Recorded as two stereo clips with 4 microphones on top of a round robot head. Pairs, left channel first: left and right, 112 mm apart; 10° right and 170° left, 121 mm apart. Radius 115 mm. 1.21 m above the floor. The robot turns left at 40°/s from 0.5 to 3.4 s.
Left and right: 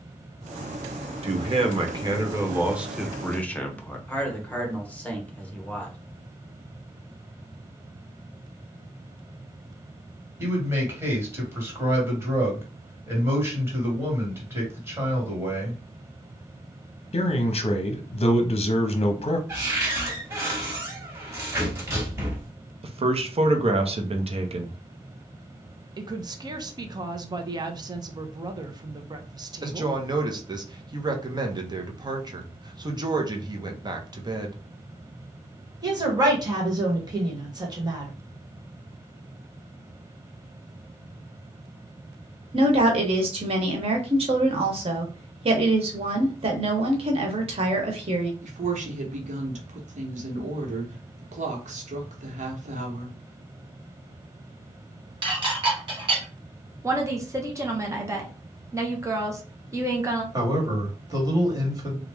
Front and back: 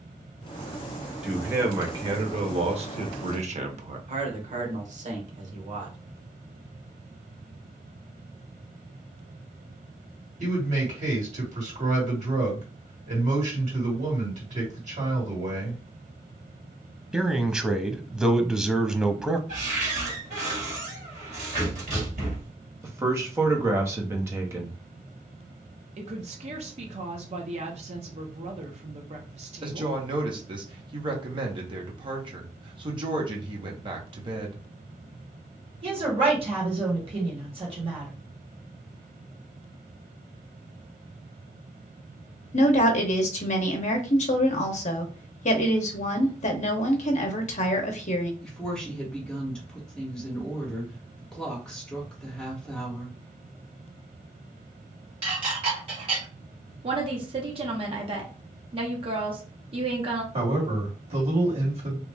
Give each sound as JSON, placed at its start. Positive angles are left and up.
{"t": 1.2, "sound": "a man speaking", "azimuth_deg": -105, "distance_m": 1.1}
{"t": 4.1, "sound": "a man speaking", "azimuth_deg": 170, "distance_m": 1.4}
{"t": 10.4, "sound": "a man speaking", "azimuth_deg": -160, "distance_m": 2.0}
{"t": 17.1, "sound": "a man speaking", "azimuth_deg": 90, "distance_m": 0.7}
{"t": 19.5, "sound": "a cupboard door", "azimuth_deg": -155, "distance_m": 2.0}
{"t": 22.8, "sound": "a man speaking", "azimuth_deg": -120, "distance_m": 0.9}
{"t": 26.0, "sound": "a woman speaking", "azimuth_deg": -145, "distance_m": 0.7}
{"t": 29.6, "sound": "a woman speaking", "azimuth_deg": -140, "distance_m": 1.0}
{"t": 35.8, "sound": "a woman speaking", "azimuth_deg": -145, "distance_m": 1.8}
{"t": 42.5, "sound": "a woman speaking", "azimuth_deg": -45, "distance_m": 0.7}
{"t": 48.4, "sound": "a woman speaking", "azimuth_deg": -95, "distance_m": 1.2}
{"t": 55.2, "sound": "dishes clattering", "azimuth_deg": -135, "distance_m": 1.1}
{"t": 56.8, "sound": "a woman speaking", "azimuth_deg": -150, "distance_m": 1.0}
{"t": 60.3, "sound": "a man speaking", "azimuth_deg": -150, "distance_m": 1.9}